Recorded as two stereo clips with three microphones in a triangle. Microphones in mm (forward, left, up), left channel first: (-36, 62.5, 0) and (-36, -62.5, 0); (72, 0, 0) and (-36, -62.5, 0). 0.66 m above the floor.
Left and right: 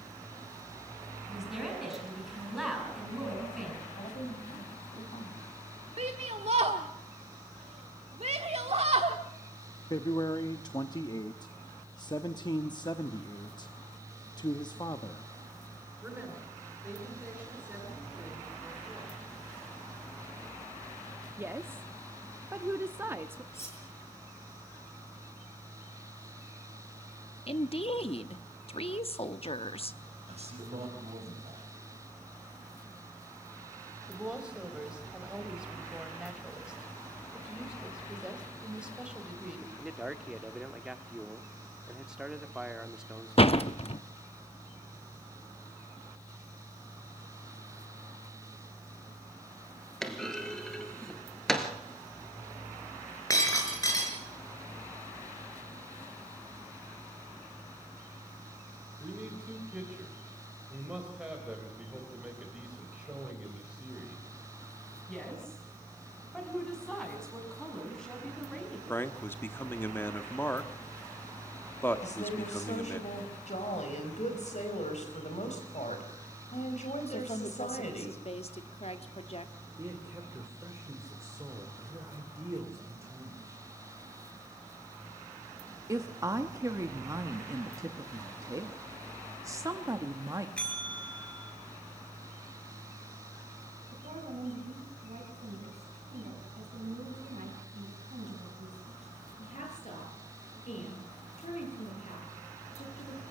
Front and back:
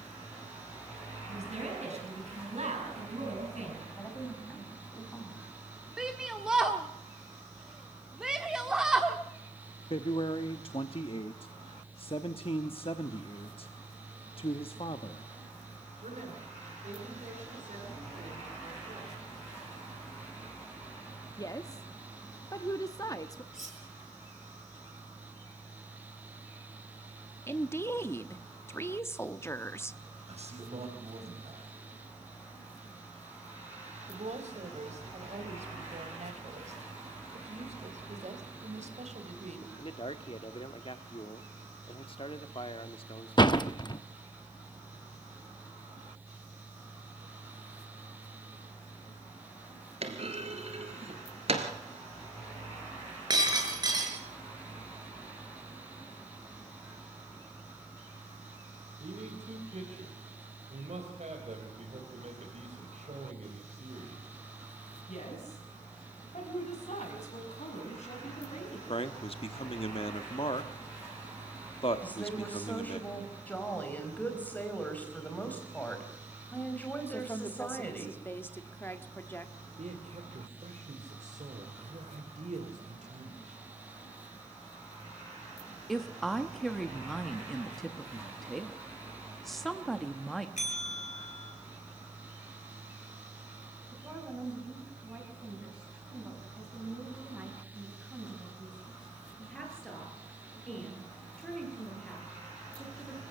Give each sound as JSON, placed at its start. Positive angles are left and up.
{"t": 1.3, "sound": "a woman speaking", "azimuth_deg": 180, "distance_m": 8.0}
{"t": 4.0, "sound": "a woman speaking", "azimuth_deg": 105, "distance_m": 4.5}
{"t": 6.0, "sound": "a shout", "azimuth_deg": -65, "distance_m": 1.3}
{"t": 9.9, "sound": "a man speaking", "azimuth_deg": 50, "distance_m": 0.8}
{"t": 16.0, "sound": "a woman speaking", "azimuth_deg": -165, "distance_m": 7.0}
{"t": 21.4, "sound": "a woman speaking", "azimuth_deg": -25, "distance_m": 0.8}
{"t": 23.5, "sound": "cutlery clinking", "azimuth_deg": 20, "distance_m": 9.0}
{"t": 27.5, "sound": "a woman speaking", "azimuth_deg": 95, "distance_m": 0.9}
{"t": 30.3, "sound": "a man speaking", "azimuth_deg": -120, "distance_m": 5.0}
{"t": 34.1, "sound": "a woman speaking", "azimuth_deg": -175, "distance_m": 2.5}
{"t": 39.8, "sound": "a man speaking", "azimuth_deg": -5, "distance_m": 1.1}
{"t": 43.4, "sound": "a door slam", "azimuth_deg": 70, "distance_m": 0.7}
{"t": 50.0, "sound": "a clunk", "azimuth_deg": 175, "distance_m": 2.0}
{"t": 53.3, "sound": "breaking glass", "azimuth_deg": 155, "distance_m": 5.5}
{"t": 59.0, "sound": "a man speaking", "azimuth_deg": -170, "distance_m": 3.0}
{"t": 65.1, "sound": "a woman speaking", "azimuth_deg": 5, "distance_m": 6.0}
{"t": 68.9, "sound": "a man speaking", "azimuth_deg": 25, "distance_m": 1.4}
{"t": 72.0, "sound": "a woman speaking", "azimuth_deg": 105, "distance_m": 4.5}
{"t": 77.1, "sound": "a woman speaking", "azimuth_deg": 100, "distance_m": 1.3}
{"t": 79.8, "sound": "a man speaking", "azimuth_deg": -155, "distance_m": 2.5}
{"t": 85.9, "sound": "a woman speaking", "azimuth_deg": -55, "distance_m": 1.0}
{"t": 90.6, "sound": "a bell", "azimuth_deg": 10, "distance_m": 3.5}
{"t": 93.9, "sound": "a woman speaking", "azimuth_deg": -75, "distance_m": 5.0}
{"t": 99.4, "sound": "a woman speaking", "azimuth_deg": 115, "distance_m": 9.5}